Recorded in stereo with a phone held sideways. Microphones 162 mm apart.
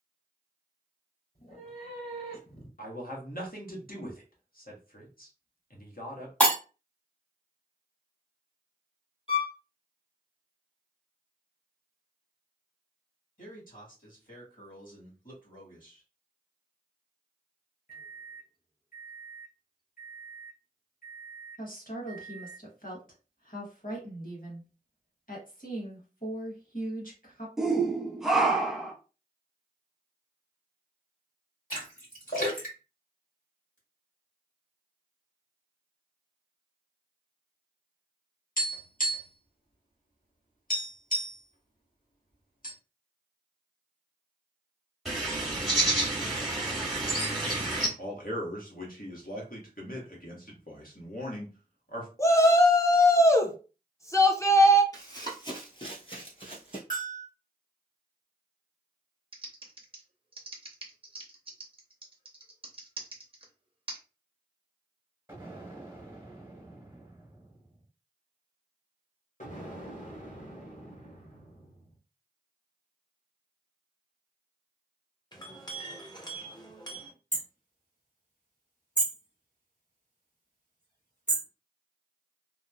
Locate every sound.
1.4 s a cat meowing: 55° left (ahead or behind), 1.9 m
2.8 s a man speaking: 65° left (ahead or behind), 1.0 m
6.4 s breaking glass: 5° left (ahead or behind), 1.1 m
9.3 s a violin: 35° left (ahead or behind), 0.8 m
13.4 s a man speaking: 60° left (ahead or behind), 1.8 m
17.9 s a microwave: 70° left (ahead or behind), 0.8 m
21.6 s a woman speaking: 60° left (ahead or behind), 1.2 m
27.6 s a shout: 5° right (ahead or behind), 0.5 m
31.7 s a splash: 60° left (ahead or behind), 1.5 m
38.6 s tapping: 60° left (ahead or behind), 0.9 m
45.0 s a bird: 5° right (ahead or behind), 1.1 m
48.0 s a man speaking: 65° left (ahead or behind), 1.1 m
52.2 s a shout: 20° left (ahead or behind), 0.6 m
54.9 s running footsteps: 25° left (ahead or behind), 1.2 m; by 56.8 s 35° left (ahead or behind), 1.7 m
56.9 s a bell: 55° left (ahead or behind), 1.5 m
59.3 s typing on a keyboard: 35° right (ahead or behind), 0.7 m
65.3 s an explosion: 15° right (ahead or behind), 1.3 m
69.4 s an explosion: 55° left (ahead or behind), 0.9 m
75.3 s a clink: 25° left (ahead or behind), 0.7 m
77.3 s hammering: 50° left (ahead or behind), 1.1 m